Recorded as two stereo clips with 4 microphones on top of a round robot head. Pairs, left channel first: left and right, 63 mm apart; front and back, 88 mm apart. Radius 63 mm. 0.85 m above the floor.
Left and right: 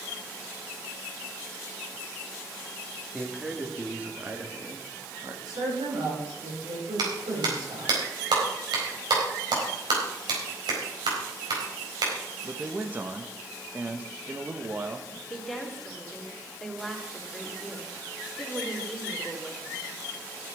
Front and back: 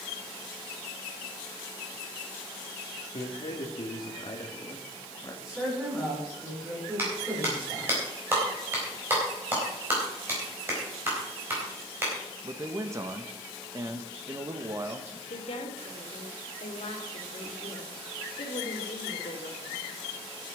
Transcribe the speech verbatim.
The inherited duties of Idaho. Start them out. But they went on, and in a little while, they danced a little, they laughed a great deal. It was indeed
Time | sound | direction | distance
3.1 | a man speaking | 10° right | 2.5 m
5.5 | a woman speaking | 105° right | 8.5 m
7.0 | a clap | 110° right | 4 m
12.4 | a man speaking | 145° right | 1.2 m
15.3 | a woman speaking | straight ahead | 3.5 m